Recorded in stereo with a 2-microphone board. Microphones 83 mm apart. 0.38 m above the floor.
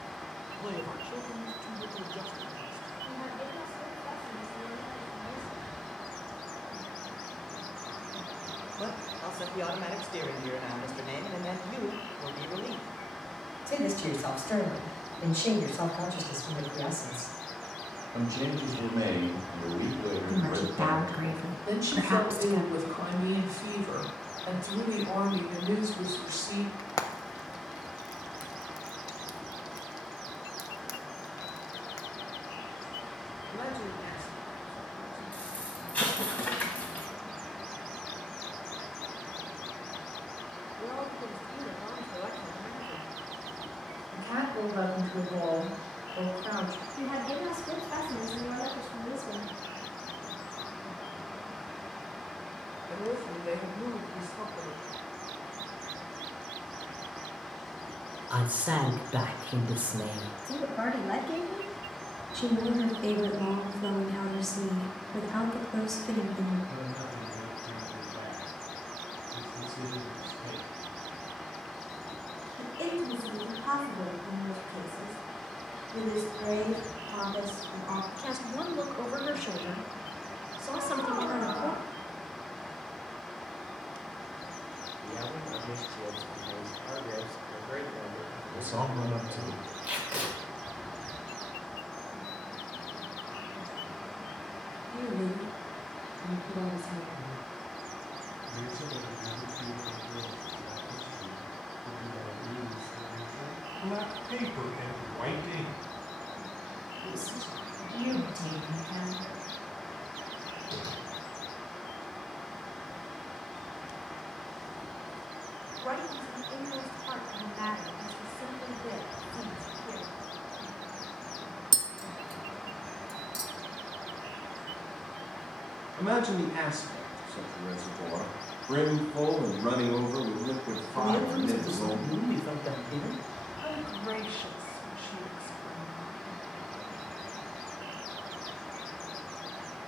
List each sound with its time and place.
0.5 s a man speaking: 10° right (ahead or behind), 0.8 m
3.0 s a woman speaking: 15° left (ahead or behind), 2.0 m
8.8 s a man speaking: 10° left (ahead or behind), 1.0 m
13.7 s a man speaking: 30° left (ahead or behind), 2 m
18.1 s a man speaking: 45° right (ahead or behind), 1.9 m
20.3 s a woman speaking: 30° right (ahead or behind), 1.2 m
21.6 s a woman speaking: 40° right (ahead or behind), 1.8 m
26.8 s frying: 45° left (ahead or behind), 0.5 m
33.5 s a man speaking: 30° left (ahead or behind), 0.9 m
35.3 s an explosion: 20° left (ahead or behind), 1.5 m
40.8 s a woman speaking: 25° left (ahead or behind), 1.0 m
44.1 s a woman speaking: 45° right (ahead or behind), 1.8 m
47.0 s a woman speaking: 5° right (ahead or behind), 3 m
52.9 s a woman speaking: 5° right (ahead or behind), 0.9 m
58.3 s a man speaking: 20° right (ahead or behind), 0.8 m
60.5 s a woman speaking: centre (ahead or behind), 1.8 m
62.3 s a woman speaking: 5° left (ahead or behind), 1.3 m
66.7 s a man speaking: 65° right (ahead or behind), 3.5 m
72.6 s a woman speaking: 30° right (ahead or behind), 3 m
78.1 s a woman speaking: 5° right (ahead or behind), 1.1 m
80.7 s a squeak: 15° right (ahead or behind), 3 m
85.0 s a man speaking: 5° left (ahead or behind), 0.9 m
88.5 s a man speaking: 20° right (ahead or behind), 0.9 m
89.8 s tape being pulled: 20° right (ahead or behind), 1.4 m
94.9 s a woman speaking: 5° left (ahead or behind), 1.2 m
98.5 s a man speaking: 60° right (ahead or behind), 2.0 m
103.8 s a man speaking: 15° right (ahead or behind), 1.4 m
107.0 s a woman speaking: 60° right (ahead or behind), 2 m
110.7 s tapping: 60° right (ahead or behind), 2.5 m
115.8 s a woman speaking: 5° left (ahead or behind), 1.9 m
121.7 s tapping: 65° right (ahead or behind), 0.6 m
126.0 s a man speaking: 5° right (ahead or behind), 2.5 m
130.9 s a man speaking: 40° left (ahead or behind), 1.2 m
133.6 s a woman speaking: 20° left (ahead or behind), 1.6 m